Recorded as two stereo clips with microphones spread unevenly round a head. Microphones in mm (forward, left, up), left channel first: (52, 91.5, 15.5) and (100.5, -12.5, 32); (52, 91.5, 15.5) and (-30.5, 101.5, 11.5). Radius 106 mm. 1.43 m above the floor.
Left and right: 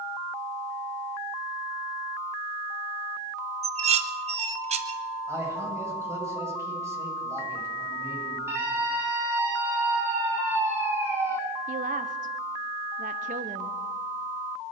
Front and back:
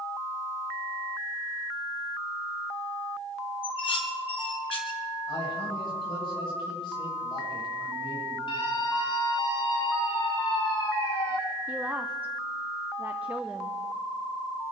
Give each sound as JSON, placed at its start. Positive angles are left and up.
{"t": 3.6, "sound": "dishes clattering", "azimuth_deg": -50, "distance_m": 1.3}
{"t": 5.3, "sound": "a man speaking", "azimuth_deg": 0, "distance_m": 9.5}
{"t": 8.5, "sound": "a scream", "azimuth_deg": 5, "distance_m": 9.5}
{"t": 11.7, "sound": "a woman speaking", "azimuth_deg": -105, "distance_m": 0.5}